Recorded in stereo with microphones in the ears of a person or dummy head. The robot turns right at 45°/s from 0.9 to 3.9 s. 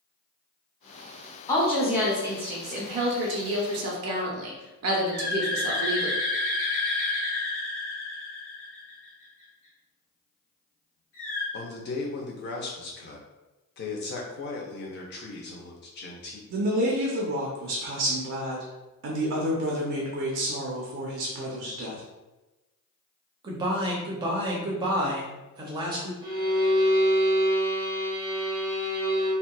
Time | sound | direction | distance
1.5 | a woman speaking | 170° left | 0.6 m
5.1 | a bird | 60° left (ahead or behind) | 1.1 m
11.5 | a man speaking | 50° left (ahead or behind) | 0.5 m
16.5 | a woman speaking | 70° right (ahead or behind) | 0.5 m
23.4 | a man speaking | 30° right (ahead or behind) | 0.6 m
26.2 | a violin | 15° right (ahead or behind) | 1.1 m